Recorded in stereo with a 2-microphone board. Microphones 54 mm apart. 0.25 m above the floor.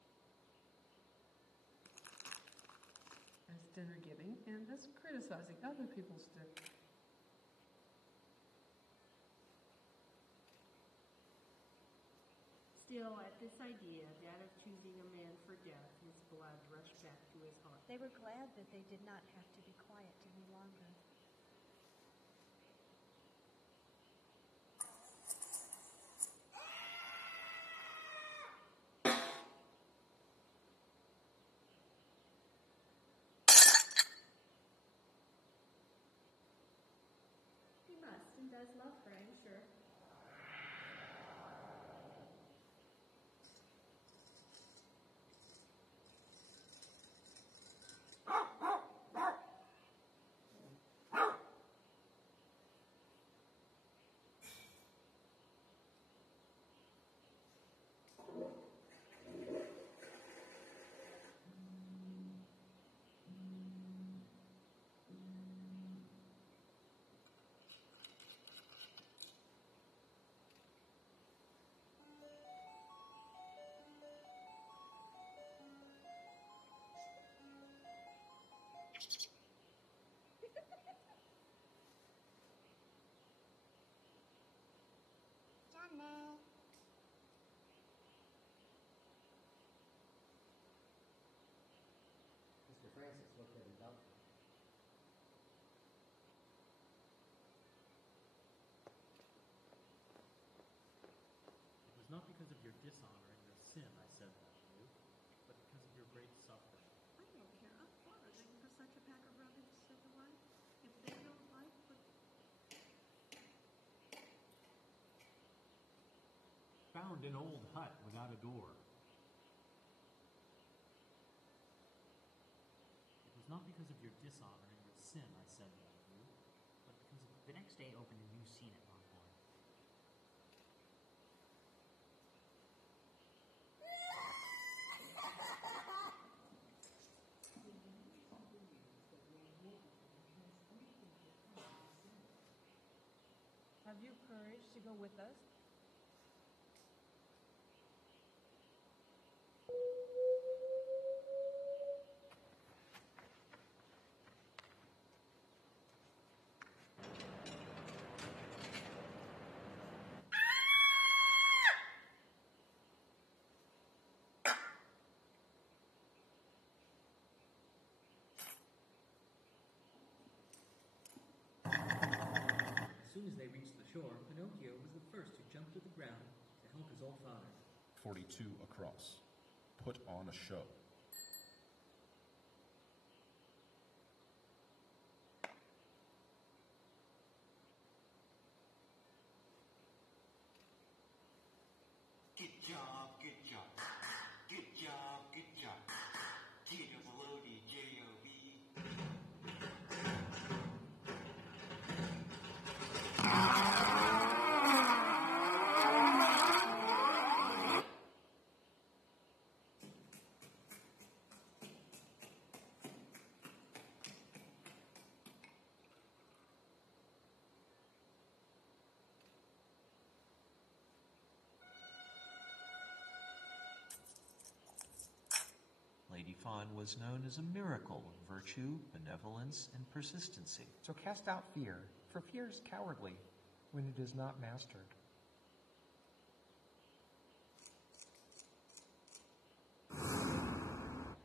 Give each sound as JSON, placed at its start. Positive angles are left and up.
{"t": 1.9, "sound": "crumpling", "side_deg": 35, "distance_m": 1.0}
{"t": 3.5, "sound": "a woman speaking", "side_deg": -25, "distance_m": 1.7}
{"t": 6.6, "sound": "a camera shutter", "side_deg": 0, "distance_m": 1.6}
{"t": 12.8, "sound": "a woman speaking", "side_deg": 35, "distance_m": 2.0}
{"t": 17.9, "sound": "a woman speaking", "side_deg": -15, "distance_m": 1.2}
{"t": 24.8, "sound": "scissors", "side_deg": 45, "distance_m": 2.0}
{"t": 26.5, "sound": "a scream", "side_deg": 55, "distance_m": 4.5}
{"t": 29.1, "sound": "a snare drum", "side_deg": 25, "distance_m": 1.7}
{"t": 33.5, "sound": "breaking glass", "side_deg": 10, "distance_m": 0.6}
{"t": 37.9, "sound": "a woman speaking", "side_deg": 35, "distance_m": 4.5}
{"t": 39.9, "sound": "a whoosh", "side_deg": -25, "distance_m": 1.4}
{"t": 43.4, "sound": "a clink", "side_deg": 65, "distance_m": 2.0}
{"t": 48.3, "sound": "a dog barking", "side_deg": -35, "distance_m": 0.6}
{"t": 54.4, "sound": "breaking glass", "side_deg": -10, "distance_m": 9.5}
{"t": 58.2, "sound": "a toilet flushing", "side_deg": 45, "distance_m": 3.5}
{"t": 61.4, "sound": "a phone buzzing", "side_deg": 80, "distance_m": 8.0}
{"t": 67.3, "sound": "breathing", "side_deg": 45, "distance_m": 1.8}
{"t": 72.0, "sound": "a ringtone", "side_deg": 60, "distance_m": 5.0}
{"t": 78.9, "sound": "a bird", "side_deg": -25, "distance_m": 0.5}
{"t": 80.4, "sound": "a giggle", "side_deg": 25, "distance_m": 0.9}
{"t": 85.7, "sound": "a woman speaking", "side_deg": -20, "distance_m": 1.0}
{"t": 92.7, "sound": "a man speaking", "side_deg": 70, "distance_m": 6.0}
{"t": 98.9, "sound": "running footsteps", "side_deg": -5, "distance_m": 2.0}
{"t": 101.9, "sound": "a man speaking", "side_deg": 20, "distance_m": 3.0}
{"t": 107.2, "sound": "a woman speaking", "side_deg": 0, "distance_m": 3.0}
{"t": 111.1, "sound": "chopping", "side_deg": 0, "distance_m": 6.0}
{"t": 116.9, "sound": "a man speaking", "side_deg": 35, "distance_m": 1.6}
{"t": 123.2, "sound": "a man speaking", "side_deg": 0, "distance_m": 1.8}
{"t": 127.5, "sound": "a man speaking", "side_deg": 10, "distance_m": 2.0}
{"t": 133.8, "sound": "crying", "side_deg": 80, "distance_m": 1.9}
{"t": 136.2, "sound": "scissors", "side_deg": 75, "distance_m": 7.5}
{"t": 137.6, "sound": "a woman speaking", "side_deg": 70, "distance_m": 6.0}
{"t": 141.6, "sound": "a snare drum", "side_deg": -15, "distance_m": 7.5}
{"t": 143.8, "sound": "a woman speaking", "side_deg": 10, "distance_m": 1.0}
{"t": 149.7, "sound": "an alarm", "side_deg": -50, "distance_m": 2.0}
{"t": 152.3, "sound": "footsteps", "side_deg": 30, "distance_m": 1.6}
{"t": 157.0, "sound": "a dropped coin", "side_deg": 10, "distance_m": 2.0}
{"t": 160.3, "sound": "a scream", "side_deg": -35, "distance_m": 1.8}
{"t": 164.4, "sound": "a clap", "side_deg": -30, "distance_m": 1.0}
{"t": 168.4, "sound": "a dropped coin", "side_deg": 35, "distance_m": 0.6}
{"t": 169.9, "sound": "scissors", "side_deg": 10, "distance_m": 6.5}
{"t": 171.7, "sound": "typing on a keyboard", "side_deg": -35, "distance_m": 1.3}
{"t": 173.0, "sound": "a man speaking", "side_deg": -20, "distance_m": 4.0}
{"t": 178.0, "sound": "a man speaking", "side_deg": -10, "distance_m": 1.2}
{"t": 181.1, "sound": "a bicycle bell", "side_deg": 45, "distance_m": 2.0}
{"t": 185.4, "sound": "a clap", "side_deg": 10, "distance_m": 0.8}
{"t": 192.4, "sound": "singing", "side_deg": 45, "distance_m": 2.5}
{"t": 198.8, "sound": "a rattle", "side_deg": 55, "distance_m": 9.0}
{"t": 203.2, "sound": "a zipper", "side_deg": 45, "distance_m": 0.9}
{"t": 209.8, "sound": "running footsteps", "side_deg": 75, "distance_m": 7.5}
{"t": 215.4, "sound": "a clink", "side_deg": 5, "distance_m": 3.0}
{"t": 221.6, "sound": "a violin", "side_deg": 45, "distance_m": 3.5}
{"t": 223.9, "sound": "tearing paper", "side_deg": 10, "distance_m": 0.6}
{"t": 226.1, "sound": "a man speaking", "side_deg": -20, "distance_m": 1.1}
{"t": 230.8, "sound": "a man speaking", "side_deg": -35, "distance_m": 1.1}
{"t": 237.6, "sound": "a camera shutter", "side_deg": 55, "distance_m": 2.0}
{"t": 239.9, "sound": "a whoosh", "side_deg": 70, "distance_m": 0.8}